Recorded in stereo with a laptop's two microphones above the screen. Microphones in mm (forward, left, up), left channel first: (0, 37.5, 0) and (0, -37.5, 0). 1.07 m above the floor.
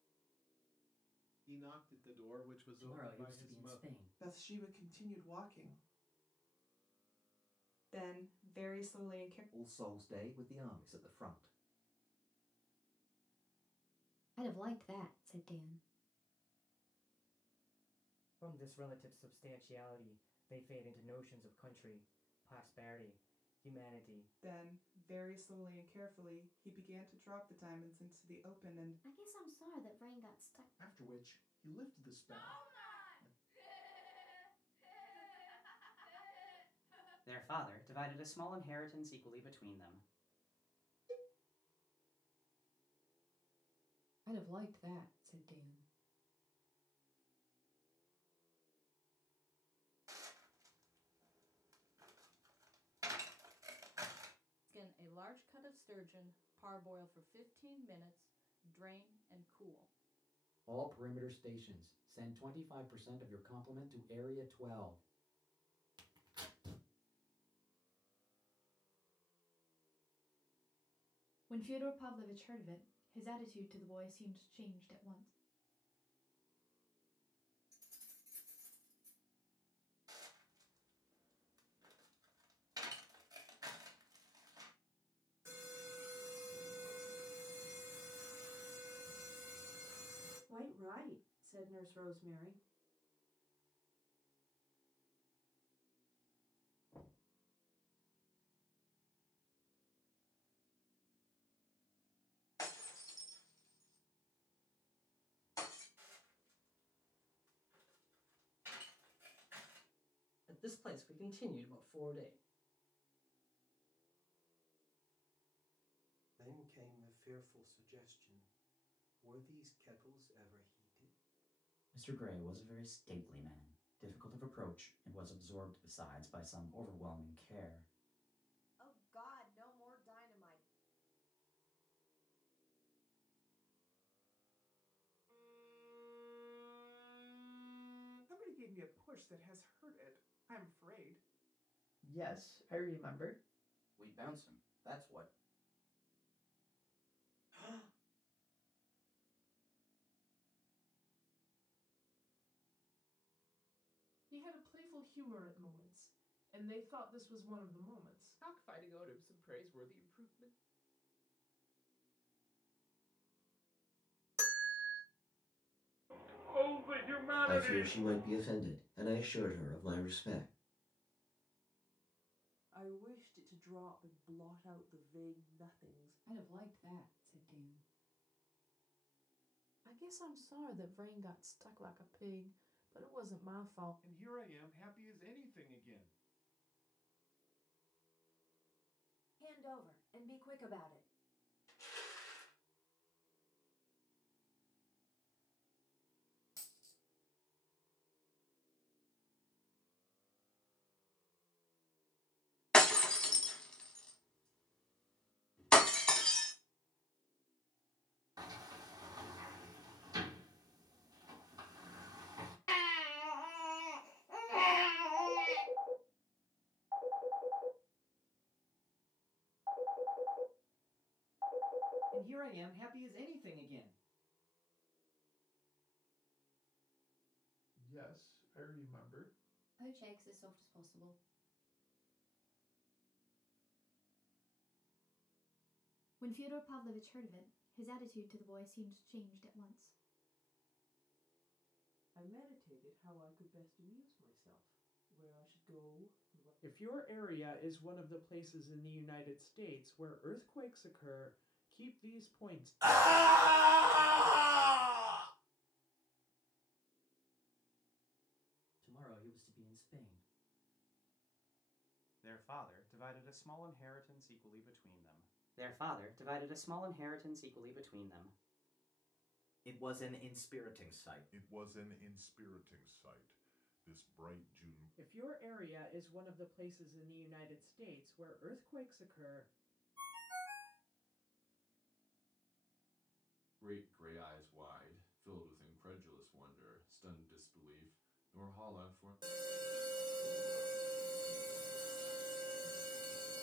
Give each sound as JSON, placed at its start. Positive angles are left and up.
{"t": 1.5, "sound": "a man speaking", "side_deg": -50, "distance_m": 1.3}
{"t": 2.8, "sound": "a man speaking", "side_deg": -25, "distance_m": 0.9}
{"t": 4.2, "sound": "a woman speaking", "side_deg": 45, "distance_m": 1.0}
{"t": 7.9, "sound": "a woman speaking", "side_deg": 10, "distance_m": 0.9}
{"t": 9.5, "sound": "a man speaking", "side_deg": -25, "distance_m": 0.6}
{"t": 14.4, "sound": "a woman speaking", "side_deg": 10, "distance_m": 0.7}
{"t": 18.4, "sound": "a man speaking", "side_deg": 35, "distance_m": 0.7}
{"t": 24.4, "sound": "a woman speaking", "side_deg": -35, "distance_m": 0.8}
{"t": 29.0, "sound": "a woman speaking", "side_deg": 20, "distance_m": 0.7}
{"t": 30.8, "sound": "a man speaking", "side_deg": 65, "distance_m": 1.1}
{"t": 32.3, "sound": "laughter", "side_deg": 55, "distance_m": 1.8}
{"t": 37.3, "sound": "a man speaking", "side_deg": 50, "distance_m": 0.9}
{"t": 41.1, "sound": "a cowbell", "side_deg": -65, "distance_m": 1.3}
{"t": 44.3, "sound": "a woman speaking", "side_deg": -60, "distance_m": 0.9}
{"t": 50.1, "sound": "dishes clattering", "side_deg": -50, "distance_m": 0.6}
{"t": 54.7, "sound": "a woman speaking", "side_deg": -40, "distance_m": 0.6}
{"t": 60.7, "sound": "a man speaking", "side_deg": -60, "distance_m": 1.0}
{"t": 66.0, "sound": "tearing paper", "side_deg": -80, "distance_m": 0.8}
{"t": 71.5, "sound": "a woman speaking", "side_deg": 15, "distance_m": 0.6}
{"t": 77.7, "sound": "keys jangling", "side_deg": -60, "distance_m": 1.8}
{"t": 80.1, "sound": "dishes clattering", "side_deg": -60, "distance_m": 0.5}
{"t": 85.5, "sound": "an alarm", "side_deg": -40, "distance_m": 2.5}
{"t": 90.5, "sound": "a woman speaking", "side_deg": -60, "distance_m": 1.8}
{"t": 96.9, "sound": "knocking", "side_deg": 55, "distance_m": 1.0}
{"t": 102.6, "sound": "breaking glass", "side_deg": 55, "distance_m": 1.5}
{"t": 106.0, "sound": "dishes clattering", "side_deg": -35, "distance_m": 1.7}
{"t": 110.5, "sound": "a man speaking", "side_deg": 15, "distance_m": 1.1}
{"t": 116.4, "sound": "a man speaking", "side_deg": -50, "distance_m": 1.1}
{"t": 121.9, "sound": "a man speaking", "side_deg": 20, "distance_m": 1.2}
{"t": 128.8, "sound": "a woman speaking", "side_deg": 25, "distance_m": 0.7}
{"t": 135.3, "sound": "a violin", "side_deg": -60, "distance_m": 2.0}
{"t": 138.3, "sound": "a woman speaking", "side_deg": -30, "distance_m": 0.8}
{"t": 142.0, "sound": "a man speaking", "side_deg": 45, "distance_m": 0.6}
{"t": 144.0, "sound": "a man speaking", "side_deg": -60, "distance_m": 1.4}
{"t": 147.5, "sound": "a gasp", "side_deg": -50, "distance_m": 1.6}
{"t": 154.3, "sound": "a woman speaking", "side_deg": -70, "distance_m": 1.7}
{"t": 158.4, "sound": "a woman speaking", "side_deg": 15, "distance_m": 0.7}
{"t": 164.4, "sound": "a bell", "side_deg": -40, "distance_m": 0.8}
{"t": 166.1, "sound": "a shout", "side_deg": -25, "distance_m": 1.0}
{"t": 167.5, "sound": "a man speaking", "side_deg": 70, "distance_m": 1.3}
{"t": 172.7, "sound": "a woman speaking", "side_deg": -40, "distance_m": 0.9}
{"t": 176.3, "sound": "a woman speaking", "side_deg": -75, "distance_m": 2.0}
{"t": 179.8, "sound": "a woman speaking", "side_deg": -45, "distance_m": 0.5}
{"t": 184.0, "sound": "a man speaking", "side_deg": 20, "distance_m": 0.8}
{"t": 189.4, "sound": "a woman speaking", "side_deg": 70, "distance_m": 0.9}
{"t": 191.7, "sound": "crushing", "side_deg": 45, "distance_m": 0.9}
{"t": 196.6, "sound": "a dropped coin", "side_deg": 50, "distance_m": 0.8}
{"t": 202.7, "sound": "breaking glass", "side_deg": 15, "distance_m": 0.8}
{"t": 208.4, "sound": "a sliding door", "side_deg": -60, "distance_m": 0.6}
{"t": 212.7, "sound": "a baby crying", "side_deg": 45, "distance_m": 1.1}
{"t": 215.2, "sound": "a phone ringing", "side_deg": -75, "distance_m": 1.2}
{"t": 222.1, "sound": "a man speaking", "side_deg": -85, "distance_m": 1.3}
{"t": 227.8, "sound": "a man speaking", "side_deg": 60, "distance_m": 1.5}
{"t": 229.8, "sound": "a woman speaking", "side_deg": -70, "distance_m": 2.0}
{"t": 236.2, "sound": "a woman speaking", "side_deg": 45, "distance_m": 1.1}
{"t": 242.2, "sound": "a woman speaking", "side_deg": -70, "distance_m": 0.9}
{"t": 246.6, "sound": "a woman speaking", "side_deg": 70, "distance_m": 0.7}
{"t": 252.8, "sound": "a scream", "side_deg": -50, "distance_m": 2.0}
{"t": 258.8, "sound": "a man speaking", "side_deg": 75, "distance_m": 1.7}
{"t": 262.2, "sound": "a man speaking", "side_deg": 40, "distance_m": 0.7}
{"t": 265.6, "sound": "a man speaking", "side_deg": -45, "distance_m": 0.7}
{"t": 269.6, "sound": "a man speaking", "side_deg": 25, "distance_m": 0.7}
{"t": 271.3, "sound": "a man speaking", "side_deg": -25, "distance_m": 0.6}
{"t": 275.0, "sound": "a woman speaking", "side_deg": -80, "distance_m": 1.7}
{"t": 280.0, "sound": "a ringtone", "side_deg": -70, "distance_m": 1.4}
{"t": 283.6, "sound": "a man speaking", "side_deg": -35, "distance_m": 0.9}
{"t": 289.2, "sound": "an alarm", "side_deg": -75, "distance_m": 0.6}